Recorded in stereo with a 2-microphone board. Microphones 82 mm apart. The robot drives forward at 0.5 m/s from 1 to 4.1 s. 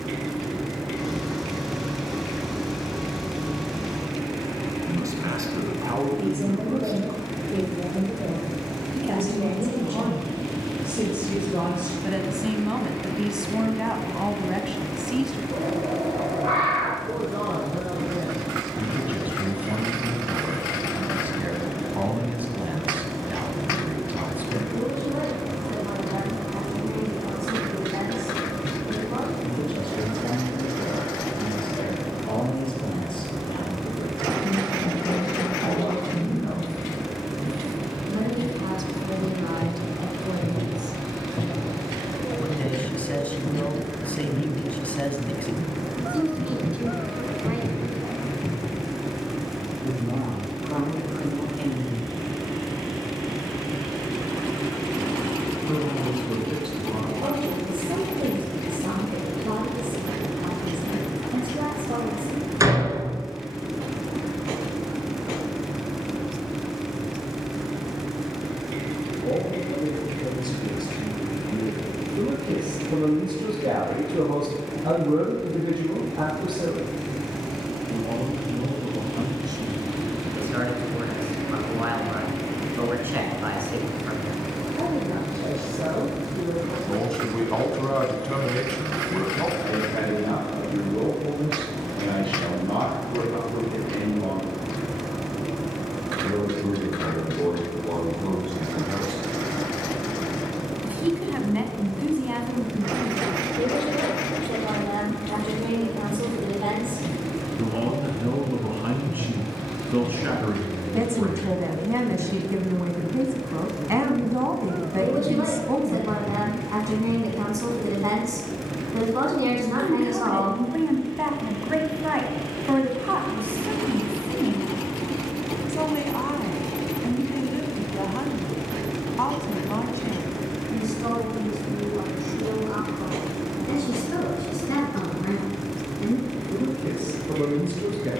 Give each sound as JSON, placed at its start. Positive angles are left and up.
{"t": 4.8, "sound": "a man speaking", "side_deg": -40, "distance_m": 1.4}
{"t": 6.2, "sound": "a woman speaking", "side_deg": -25, "distance_m": 4.5}
{"t": 9.2, "sound": "a woman speaking", "side_deg": 30, "distance_m": 3.5}
{"t": 12.0, "sound": "a woman speaking", "side_deg": -10, "distance_m": 1.0}
{"t": 15.5, "sound": "a bird", "side_deg": -80, "distance_m": 5.0}
{"t": 17.1, "sound": "a man speaking", "side_deg": -40, "distance_m": 2.5}
{"t": 18.8, "sound": "a man speaking", "side_deg": -20, "distance_m": 1.3}
{"t": 24.7, "sound": "a woman speaking", "side_deg": -35, "distance_m": 1.7}
{"t": 29.4, "sound": "a man speaking", "side_deg": 70, "distance_m": 3.5}
{"t": 34.4, "sound": "a woman speaking", "side_deg": 45, "distance_m": 2.0}
{"t": 38.1, "sound": "a woman speaking", "side_deg": -55, "distance_m": 1.6}
{"t": 42.4, "sound": "a man speaking", "side_deg": 15, "distance_m": 1.0}
{"t": 45.9, "sound": "a woman speaking", "side_deg": -15, "distance_m": 1.4}
{"t": 49.8, "sound": "a man speaking", "side_deg": -5, "distance_m": 3.5}
{"t": 55.7, "sound": "a man speaking", "side_deg": -10, "distance_m": 2.5}
{"t": 57.2, "sound": "a woman speaking", "side_deg": -75, "distance_m": 4.5}
{"t": 62.6, "sound": "a door slam", "side_deg": -40, "distance_m": 1.6}
{"t": 69.2, "sound": "a man speaking", "side_deg": 55, "distance_m": 3.0}
{"t": 71.9, "sound": "a man speaking", "side_deg": -60, "distance_m": 3.5}
{"t": 77.9, "sound": "a man speaking", "side_deg": -50, "distance_m": 2.5}
{"t": 80.3, "sound": "a man speaking", "side_deg": -25, "distance_m": 2.0}
{"t": 84.8, "sound": "a woman speaking", "side_deg": -40, "distance_m": 3.5}
{"t": 86.8, "sound": "a man speaking", "side_deg": 10, "distance_m": 1.1}
{"t": 89.6, "sound": "a man speaking", "side_deg": -70, "distance_m": 5.0}
{"t": 96.2, "sound": "a man speaking", "side_deg": -5, "distance_m": 3.5}
{"t": 100.8, "sound": "a woman speaking", "side_deg": -20, "distance_m": 1.2}
{"t": 103.6, "sound": "a woman speaking", "side_deg": -75, "distance_m": 5.0}
{"t": 107.6, "sound": "a man speaking", "side_deg": -25, "distance_m": 1.8}
{"t": 110.9, "sound": "a woman speaking", "side_deg": -35, "distance_m": 1.3}
{"t": 115.0, "sound": "a woman speaking", "side_deg": -40, "distance_m": 2.0}
{"t": 119.8, "sound": "a woman speaking", "side_deg": -25, "distance_m": 1.4}
{"t": 125.7, "sound": "a woman speaking", "side_deg": 30, "distance_m": 1.1}
{"t": 130.7, "sound": "a man speaking", "side_deg": -40, "distance_m": 1.7}
{"t": 133.7, "sound": "a woman speaking", "side_deg": 35, "distance_m": 3.5}
{"t": 136.3, "sound": "a man speaking", "side_deg": -25, "distance_m": 3.5}